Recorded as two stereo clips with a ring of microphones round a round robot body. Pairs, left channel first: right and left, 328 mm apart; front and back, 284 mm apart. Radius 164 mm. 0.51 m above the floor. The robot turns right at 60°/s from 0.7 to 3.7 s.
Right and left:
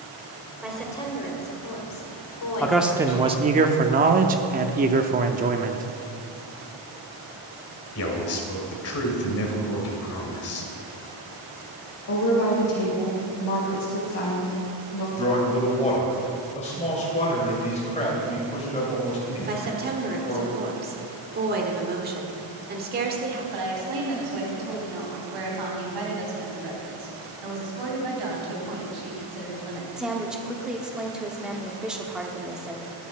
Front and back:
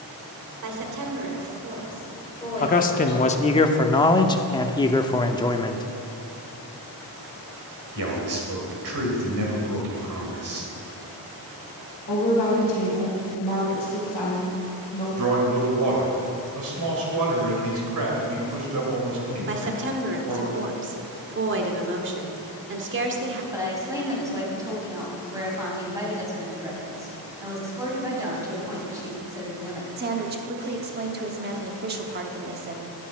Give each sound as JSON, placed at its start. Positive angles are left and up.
{"t": 0.6, "sound": "a woman speaking", "azimuth_deg": 175, "distance_m": 1.9}
{"t": 2.6, "sound": "a man speaking", "azimuth_deg": -10, "distance_m": 0.7}
{"t": 8.0, "sound": "a man speaking", "azimuth_deg": -135, "distance_m": 2.0}
{"t": 12.1, "sound": "a woman speaking", "azimuth_deg": -60, "distance_m": 2.0}
{"t": 15.2, "sound": "a man speaking", "azimuth_deg": -160, "distance_m": 2.5}
{"t": 19.5, "sound": "a woman speaking", "azimuth_deg": 145, "distance_m": 1.4}
{"t": 23.5, "sound": "a woman speaking", "azimuth_deg": 100, "distance_m": 3.5}
{"t": 30.0, "sound": "a woman speaking", "azimuth_deg": 175, "distance_m": 1.1}